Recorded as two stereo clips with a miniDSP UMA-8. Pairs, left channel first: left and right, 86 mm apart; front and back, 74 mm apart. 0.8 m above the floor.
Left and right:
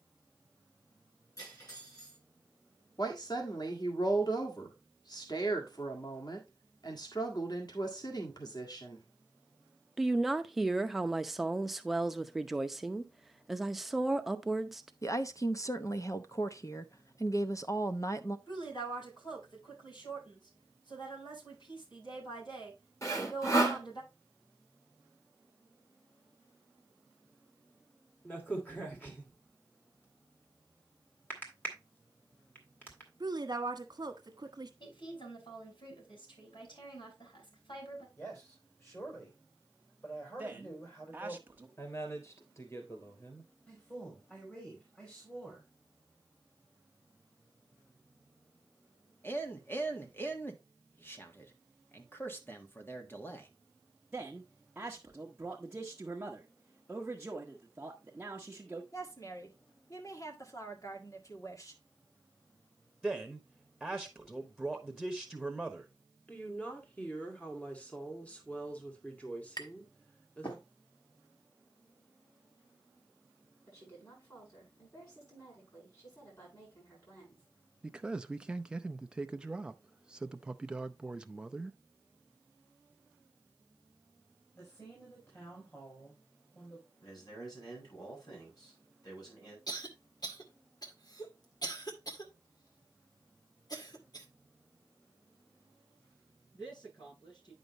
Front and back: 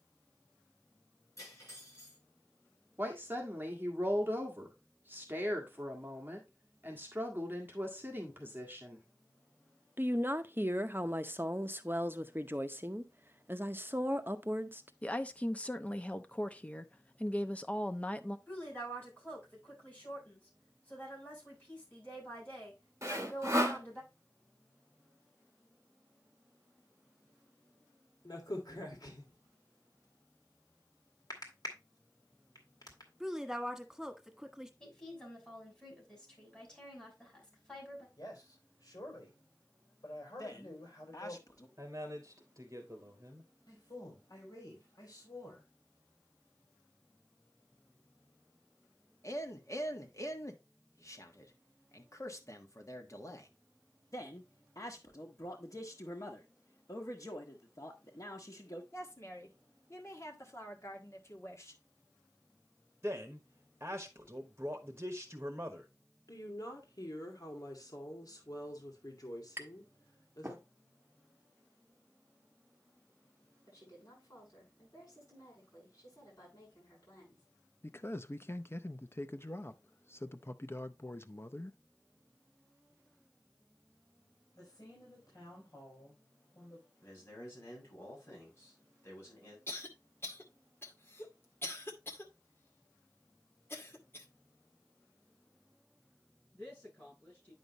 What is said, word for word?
Quite suddenly he rolled over, stared for a moment, and struggled into a sitting position. Do you not hear how my song swells with rejoicing as I soar upwards? The Ice King certainly held court here, and gave us all night long. Truly thou art a cloak that quickly shortens, so that unless we piece thee day by day, we go on to back. Knuckle cracking. Truly thou art a cloak that quickly... It feeds on the fallen fruit of this tree by tearing off the husk, fiber by... Yes, surely. But I hardly then, knew how to Ash go... I managed to get below him. I fooled, I raved, I swore. In, in, in, he shouted, and cursed them for their delay. Then Ashbuttle brought the dish to her mother, overjoyed at the thought that now she should go... Yes, Mary, you may have the flower garden if you wish. Then Ashbuttle brought the dish to her mother. Do you not hear how my song swells with rejoicing? As I... But she did not falter, and very systematically she set about making her plans. Because we can't get him to take a drop, said the puppy dog boy's mother. The scene in the town hall. On the... As there is an end to all things, there was an end... This accomplished, he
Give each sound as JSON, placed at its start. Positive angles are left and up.
{"t": 1.4, "sound": "cutlery clinking", "azimuth_deg": 45, "distance_m": 7.5}
{"t": 3.0, "sound": "a woman speaking", "azimuth_deg": 120, "distance_m": 1.7}
{"t": 10.0, "sound": "a woman speaking", "azimuth_deg": -175, "distance_m": 0.7}
{"t": 15.0, "sound": "a woman speaking", "azimuth_deg": 60, "distance_m": 0.7}
{"t": 18.5, "sound": "a woman speaking", "azimuth_deg": 65, "distance_m": 7.0}
{"t": 23.0, "sound": "sawing", "azimuth_deg": 135, "distance_m": 1.5}
{"t": 28.2, "sound": "a crack", "azimuth_deg": 20, "distance_m": 2.0}
{"t": 33.2, "sound": "a woman speaking", "azimuth_deg": -100, "distance_m": 1.3}
{"t": 34.8, "sound": "a woman speaking", "azimuth_deg": 75, "distance_m": 5.5}
{"t": 38.2, "sound": "a man speaking", "azimuth_deg": 30, "distance_m": 4.0}
{"t": 40.4, "sound": "a man speaking", "azimuth_deg": -25, "distance_m": 1.4}
{"t": 41.8, "sound": "a man speaking", "azimuth_deg": 140, "distance_m": 3.0}
{"t": 43.7, "sound": "a man speaking", "azimuth_deg": 15, "distance_m": 2.5}
{"t": 49.2, "sound": "a man speaking", "azimuth_deg": 30, "distance_m": 1.4}
{"t": 54.1, "sound": "a man speaking", "azimuth_deg": -20, "distance_m": 1.1}
{"t": 58.9, "sound": "a woman speaking", "azimuth_deg": 45, "distance_m": 1.7}
{"t": 63.0, "sound": "a man speaking", "azimuth_deg": 175, "distance_m": 1.2}
{"t": 66.3, "sound": "a woman speaking", "azimuth_deg": 15, "distance_m": 2.0}
{"t": 69.6, "sound": "tapping", "azimuth_deg": 125, "distance_m": 1.4}
{"t": 73.7, "sound": "a woman speaking", "azimuth_deg": 40, "distance_m": 7.5}
{"t": 77.8, "sound": "a man speaking", "azimuth_deg": -20, "distance_m": 0.6}
{"t": 84.5, "sound": "a woman speaking", "azimuth_deg": 35, "distance_m": 5.0}
{"t": 87.0, "sound": "a man speaking", "azimuth_deg": 55, "distance_m": 6.5}
{"t": 89.7, "sound": "a cough", "azimuth_deg": 55, "distance_m": 2.0}
{"t": 96.5, "sound": "a man speaking", "azimuth_deg": 55, "distance_m": 7.5}